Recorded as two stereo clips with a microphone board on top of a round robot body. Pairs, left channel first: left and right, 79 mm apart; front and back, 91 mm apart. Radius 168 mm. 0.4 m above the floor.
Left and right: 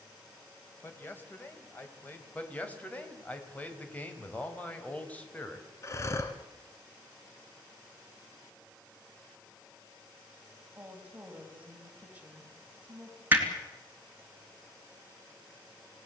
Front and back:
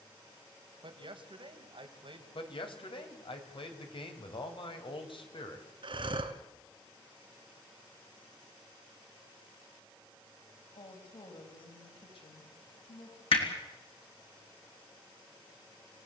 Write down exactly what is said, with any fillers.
But yesterday I played but yesterday I played the game with all my old spirit. Paul Toller was in the kitchen, smoking.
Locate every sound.
0.8 s a man speaking: 155° left, 3 m
2.4 s a man speaking: 20° left, 3.5 m
5.8 s breathing: 145° left, 1.4 m
10.8 s a woman speaking: 20° right, 4 m
13.3 s hammering: 25° right, 3.5 m